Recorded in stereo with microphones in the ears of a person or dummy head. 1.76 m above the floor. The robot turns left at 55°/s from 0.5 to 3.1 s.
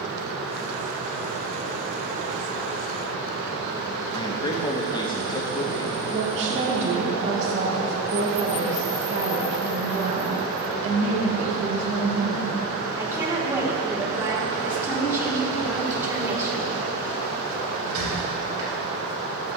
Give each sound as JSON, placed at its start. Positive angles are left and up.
{"t": 4.2, "sound": "a man speaking", "side_deg": 20, "distance_m": 0.8}
{"t": 6.1, "sound": "a woman speaking", "side_deg": -35, "distance_m": 1.9}
{"t": 13.0, "sound": "a woman speaking", "side_deg": -15, "distance_m": 2.0}
{"t": 17.9, "sound": "a squeak", "side_deg": -40, "distance_m": 3.0}